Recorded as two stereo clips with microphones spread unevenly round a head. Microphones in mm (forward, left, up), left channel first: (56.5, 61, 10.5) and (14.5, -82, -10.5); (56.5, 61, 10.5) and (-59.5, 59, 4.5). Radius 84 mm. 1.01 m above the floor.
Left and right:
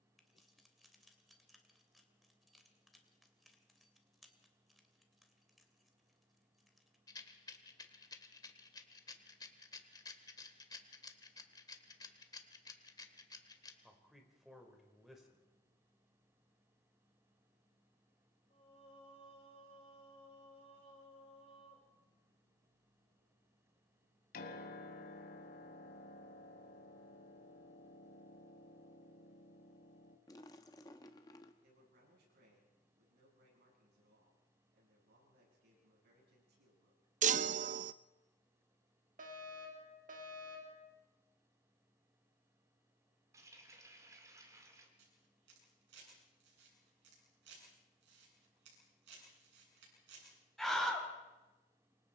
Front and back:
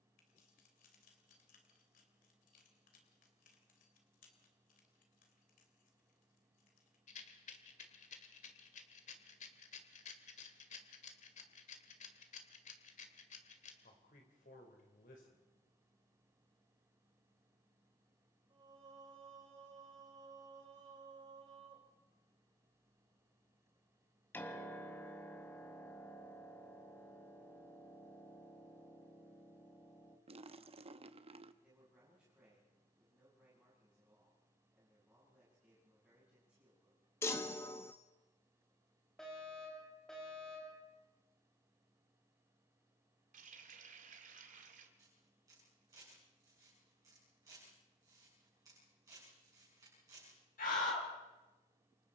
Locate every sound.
0.2 s keys jangling: 15° right, 3 m
7.1 s a rattle: 10° left, 2 m
13.8 s a man speaking: 20° right, 4.5 m
18.5 s singing: 130° left, 6 m
24.3 s a piano: 70° left, 1.9 m
30.3 s a splash: 145° left, 0.9 m
31.6 s a man speaking: 95° right, 9.5 m
37.2 s a chime: 75° right, 0.6 m
39.2 s a fire alarm: 85° right, 4.5 m
43.3 s a running tap: straight behind, 1.9 m
45.0 s a camera shutter: 105° right, 8 m
50.6 s a scream: 15° right, 6 m